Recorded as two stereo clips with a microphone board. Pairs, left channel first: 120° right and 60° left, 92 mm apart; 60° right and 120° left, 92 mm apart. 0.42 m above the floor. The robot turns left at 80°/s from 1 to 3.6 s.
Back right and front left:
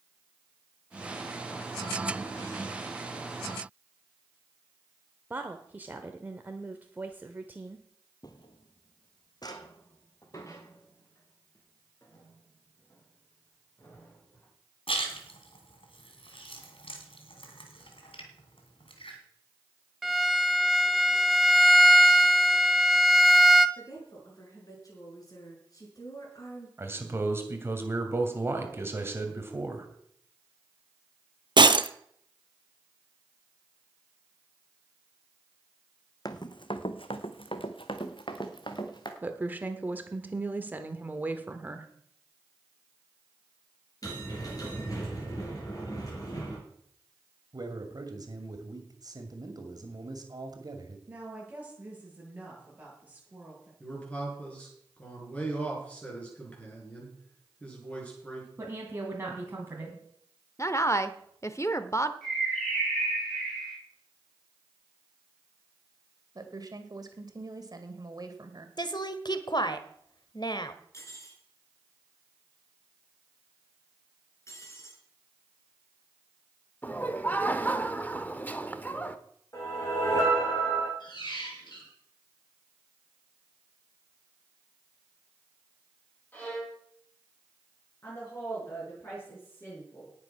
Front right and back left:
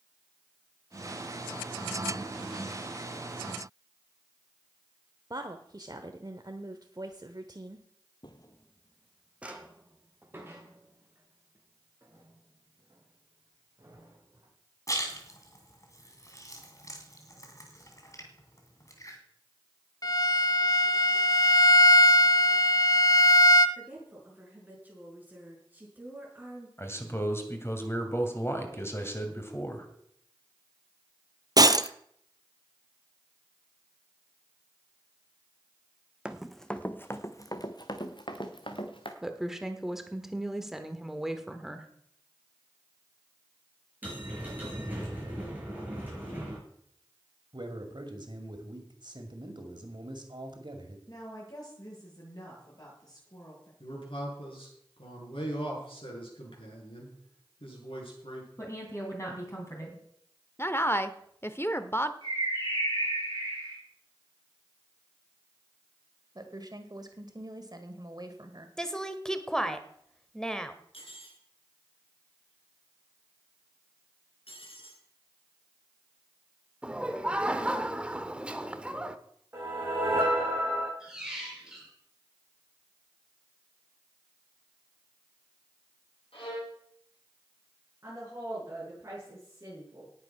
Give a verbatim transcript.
Bottle, he shouted in an unmoved voice of routine. Forgetful of her habitual reserve, she threw her arm. I suppose because we are both alike, as I said before. But Grushenka was continually sending him away from her. Whoever approaches him with weak sentimentalism will miss altogether. Now, I guess this is enough about the squirrel thing. Your papa's gone way off, said his companion, his voice breaking. But Anthea would not be comforted. Not I. If you were bought... But Grushenka was continually sending him away from her. Cicely, keep quiet. Now. On the whole, though, the price is sinful.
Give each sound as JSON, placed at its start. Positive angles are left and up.
{"t": 5.3, "sound": "a woman speaking", "azimuth_deg": 120, "distance_m": 1.0}
{"t": 8.2, "sound": "footsteps", "azimuth_deg": -80, "distance_m": 0.7}
{"t": 14.9, "sound": "a splash", "azimuth_deg": -115, "distance_m": 2.5}
{"t": 20.0, "sound": "a violin", "azimuth_deg": -25, "distance_m": 0.9}
{"t": 23.8, "sound": "a woman speaking", "azimuth_deg": -170, "distance_m": 6.0}
{"t": 26.8, "sound": "a man speaking", "azimuth_deg": 0, "distance_m": 2.5}
{"t": 31.6, "sound": "breaking glass", "azimuth_deg": 80, "distance_m": 0.7}
{"t": 36.2, "sound": "running footsteps", "azimuth_deg": -160, "distance_m": 1.1}
{"t": 39.2, "sound": "a woman speaking", "azimuth_deg": 45, "distance_m": 1.3}
{"t": 44.0, "sound": "a bell", "azimuth_deg": -170, "distance_m": 6.5}
{"t": 47.5, "sound": "a man speaking", "azimuth_deg": 100, "distance_m": 2.5}
{"t": 51.1, "sound": "a woman speaking", "azimuth_deg": -10, "distance_m": 7.5}
{"t": 53.8, "sound": "a man speaking", "azimuth_deg": -45, "distance_m": 7.0}
{"t": 58.6, "sound": "a woman speaking", "azimuth_deg": -5, "distance_m": 3.0}
{"t": 60.6, "sound": "a woman speaking", "azimuth_deg": -100, "distance_m": 0.9}
{"t": 62.2, "sound": "a bird", "azimuth_deg": 155, "distance_m": 6.5}
{"t": 66.3, "sound": "a woman speaking", "azimuth_deg": 95, "distance_m": 2.0}
{"t": 68.8, "sound": "a woman speaking", "azimuth_deg": -140, "distance_m": 1.3}
{"t": 70.9, "sound": "cutlery clinking", "azimuth_deg": -60, "distance_m": 3.5}
{"t": 76.8, "sound": "laughter", "azimuth_deg": -175, "distance_m": 1.0}
{"t": 79.5, "sound": "a whoosh", "azimuth_deg": -175, "distance_m": 7.0}
{"t": 81.0, "sound": "a squeak", "azimuth_deg": -155, "distance_m": 4.5}
{"t": 86.3, "sound": "a violin", "azimuth_deg": -45, "distance_m": 7.5}
{"t": 88.0, "sound": "a woman speaking", "azimuth_deg": 180, "distance_m": 6.5}